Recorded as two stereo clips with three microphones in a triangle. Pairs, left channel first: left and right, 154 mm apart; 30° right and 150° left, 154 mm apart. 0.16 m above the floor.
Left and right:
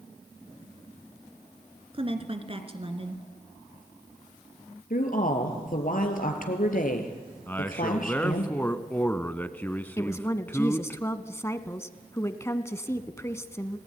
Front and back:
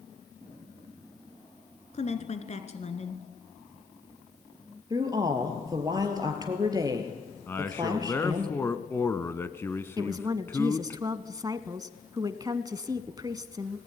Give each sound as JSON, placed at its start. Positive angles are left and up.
{"t": 1.9, "sound": "a woman speaking", "azimuth_deg": -50, "distance_m": 2.5}
{"t": 4.9, "sound": "a woman speaking", "azimuth_deg": 90, "distance_m": 3.5}
{"t": 7.5, "sound": "a man speaking", "azimuth_deg": 25, "distance_m": 1.2}
{"t": 10.0, "sound": "a woman speaking", "azimuth_deg": 135, "distance_m": 1.2}